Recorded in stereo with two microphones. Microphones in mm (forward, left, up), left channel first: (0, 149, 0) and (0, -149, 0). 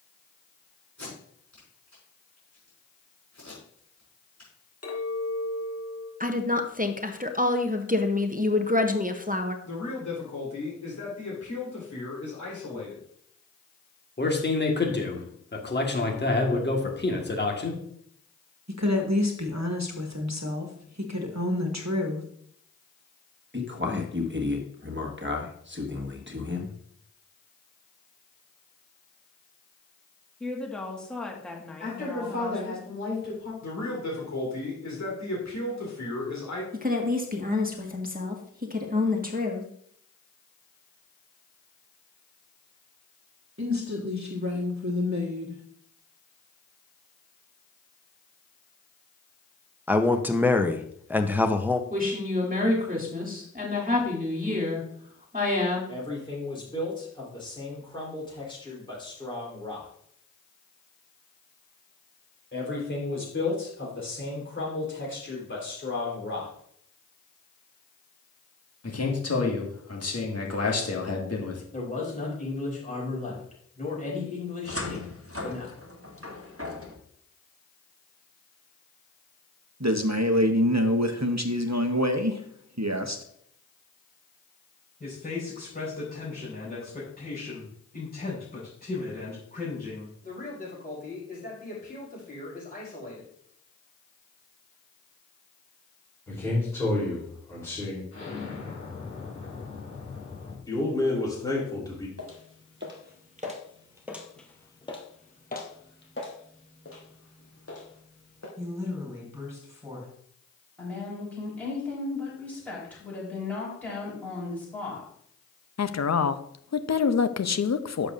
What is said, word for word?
I did not think, after all you have given me, that you would grudge me a flower. The real difficulty is that the appeal to fear is isolated. Worst thing they could do. A collection like that would go for peanuts at auction. He could at least be honest with himself. He could own the truth. Be quiet, you idiot, remarked Guy soothingly to him. Here the doll saw it that night. After her father had from life departed. The real difficulty is that the appeal to fear is I. He could at least be honest with himself. He could own the truth. Instantly she rang for the maid. I want to marry and have a home. Wishing you a Merry Christmas and a Happy New Year. I am. Everything was built of the same crumble-textured but strong rock. Everything was built of the same crumble-textured but strong rock. I came to tell you, on seeing that Glassdale had been with... There was none English armor left, nor any English king for now. Does my lady know with whom she is going away? He asked. His face expressed attention and expectation, intent but timid and cringing. The real difficulty is that the appeal to fear is isolated. I came to tell you, on seeing... The old man was thankful to be... He literally burst forth. A man looking anything but respect would have been knocked down on the spot. After all, what better luck could she look for?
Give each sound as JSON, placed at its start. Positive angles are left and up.
{"t": 1.0, "sound": "tape being pulled", "side_deg": 65, "distance_m": 5.5}
{"t": 4.8, "sound": "a clink", "side_deg": 55, "distance_m": 2.0}
{"t": 6.2, "sound": "a woman speaking", "side_deg": -30, "distance_m": 0.7}
{"t": 9.7, "sound": "a man speaking", "side_deg": 75, "distance_m": 3.5}
{"t": 14.2, "sound": "a man speaking", "side_deg": 35, "distance_m": 1.5}
{"t": 18.7, "sound": "a woman speaking", "side_deg": -65, "distance_m": 1.3}
{"t": 23.5, "sound": "a man speaking", "side_deg": -40, "distance_m": 1.3}
{"t": 30.4, "sound": "a woman speaking", "side_deg": 0, "distance_m": 1.5}
{"t": 31.8, "sound": "a woman speaking", "side_deg": 40, "distance_m": 4.0}
{"t": 33.6, "sound": "a man speaking", "side_deg": 65, "distance_m": 2.5}
{"t": 36.7, "sound": "a woman speaking", "side_deg": -30, "distance_m": 1.4}
{"t": 43.6, "sound": "a woman speaking", "side_deg": -45, "distance_m": 1.3}
{"t": 49.9, "sound": "a man speaking", "side_deg": -5, "distance_m": 0.7}
{"t": 51.9, "sound": "a woman speaking", "side_deg": -30, "distance_m": 2.5}
{"t": 55.9, "sound": "a man speaking", "side_deg": 15, "distance_m": 3.5}
{"t": 62.5, "sound": "a man speaking", "side_deg": 40, "distance_m": 3.5}
{"t": 68.8, "sound": "a man speaking", "side_deg": 55, "distance_m": 1.8}
{"t": 71.7, "sound": "a man speaking", "side_deg": 25, "distance_m": 5.0}
{"t": 74.7, "sound": "a cupboard door", "side_deg": -50, "distance_m": 1.1}
{"t": 79.8, "sound": "a man speaking", "side_deg": -65, "distance_m": 0.8}
{"t": 85.0, "sound": "a man speaking", "side_deg": 30, "distance_m": 5.0}
{"t": 90.2, "sound": "a man speaking", "side_deg": 30, "distance_m": 5.0}
{"t": 96.3, "sound": "a man speaking", "side_deg": 10, "distance_m": 3.5}
{"t": 98.1, "sound": "an explosion", "side_deg": 60, "distance_m": 4.0}
{"t": 100.7, "sound": "a man speaking", "side_deg": 15, "distance_m": 3.5}
{"t": 102.2, "sound": "footsteps", "side_deg": -50, "distance_m": 1.7}
{"t": 108.6, "sound": "a woman speaking", "side_deg": -10, "distance_m": 5.0}
{"t": 110.8, "sound": "a woman speaking", "side_deg": 5, "distance_m": 4.0}
{"t": 115.8, "sound": "a woman speaking", "side_deg": 60, "distance_m": 0.5}